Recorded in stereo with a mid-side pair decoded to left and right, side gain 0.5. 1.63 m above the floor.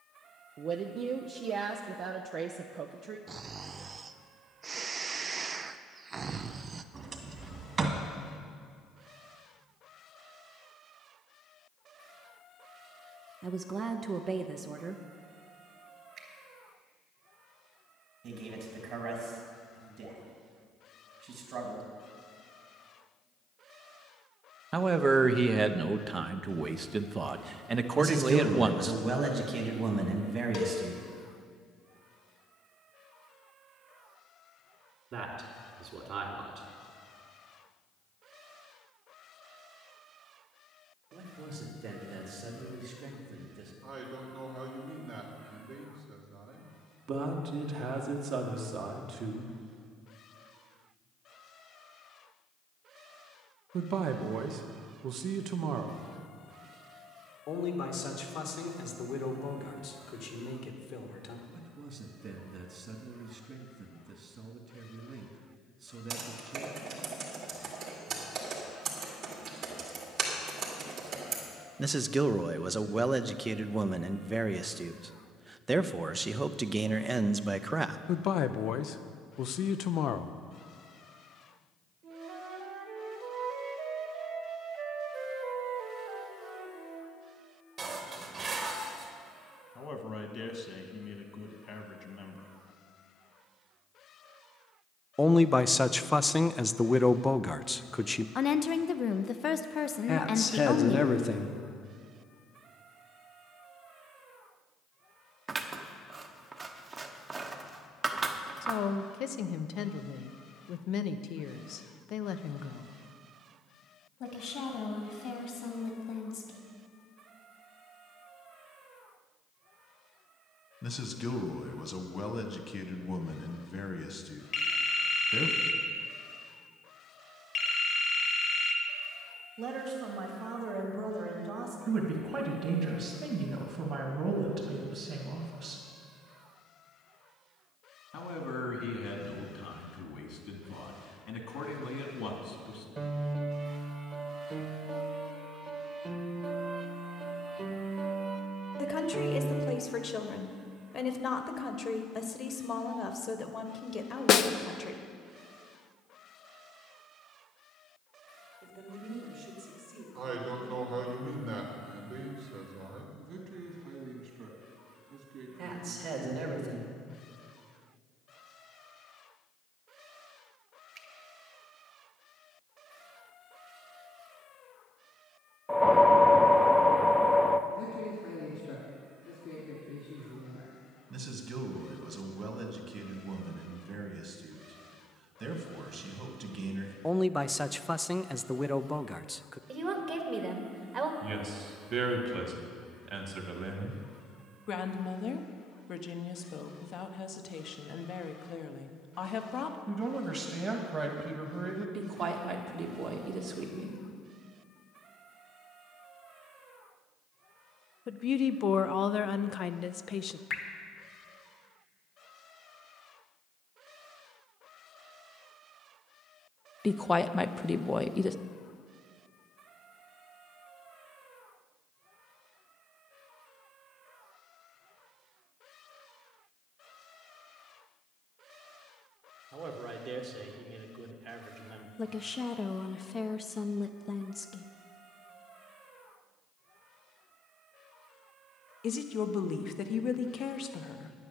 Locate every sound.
0.6 s a woman speaking: 55° right, 0.7 m
3.3 s snoring: 40° right, 0.5 m
6.9 s a sliding door: 35° right, 1.8 m
13.4 s a woman speaking: 45° right, 0.8 m
16.2 s a finger snap: 65° right, 3 m
18.2 s a man speaking: 65° right, 3 m
24.7 s a man speaking: 35° right, 0.8 m
28.0 s a man speaking: 45° right, 1.9 m
30.5 s a cowbell: 65° left, 2.5 m
35.1 s a man speaking: 60° right, 3 m
41.1 s a man speaking: 65° right, 2 m
43.8 s a man speaking: 65° right, 2.0 m
47.1 s a man speaking: 65° right, 1.8 m
53.7 s a man speaking: 65° right, 1.1 m
57.5 s a man speaking: 70° left, 1.9 m
61.5 s a man speaking: 45° right, 2 m
66.1 s typing on a keyboard: 65° right, 2.5 m
71.8 s a man speaking: 25° right, 0.7 m
78.1 s a man speaking: 65° left, 0.7 m
82.0 s a flute: 65° right, 2.5 m
87.8 s dishes clattering: 50° right, 1.9 m
89.8 s a man speaking: 50° left, 1.8 m
95.2 s a man speaking: 10° left, 0.5 m
98.3 s a woman speaking: 45° left, 0.6 m
100.1 s a man speaking: 45° left, 1.1 m
105.5 s scissors: 35° right, 1.1 m
108.6 s a woman speaking: 65° left, 0.8 m
114.2 s a woman speaking: 70° left, 2.5 m
120.8 s a man speaking: 30° left, 1.4 m
124.5 s a phone ringing: 55° left, 2.0 m
129.6 s a woman speaking: 60° right, 2.5 m
131.9 s a woman speaking: 55° right, 2.5 m
138.1 s a man speaking: 70° left, 3 m
143.0 s a piano: 40° right, 1.5 m
148.8 s a woman speaking: 40° left, 1.4 m
154.3 s a snare drum: 55° left, 0.6 m
158.6 s a woman speaking: 70° right, 3 m
160.2 s a man speaking: 60° right, 2.5 m
163.2 s a man speaking: 60° right, 3 m
165.6 s a man speaking: 70° right, 3 m
170.9 s a finger snap: 50° right, 1.9 m
175.7 s a whoosh: 5° left, 0.8 m
177.7 s a man speaking: 70° left, 3 m
181.1 s a man speaking: 55° right, 2.5 m
187.0 s a man speaking: straight ahead, 0.5 m
189.7 s a woman speaking: 50° right, 1.9 m
191.2 s a man speaking: 55° right, 2 m
194.7 s a woman speaking: 55° left, 1.1 m
199.9 s a man speaking: 30° right, 1.6 m
201.9 s a woman speaking: 60° right, 1.9 m
208.1 s a woman speaking: 50° left, 0.6 m
210.5 s dripping: 50° left, 1.4 m
216.8 s a woman speaking: 15° left, 0.6 m
229.5 s a man speaking: 55° right, 1.7 m
232.0 s a woman speaking: 25° left, 0.8 m
238.8 s a woman speaking: 55° left, 1.0 m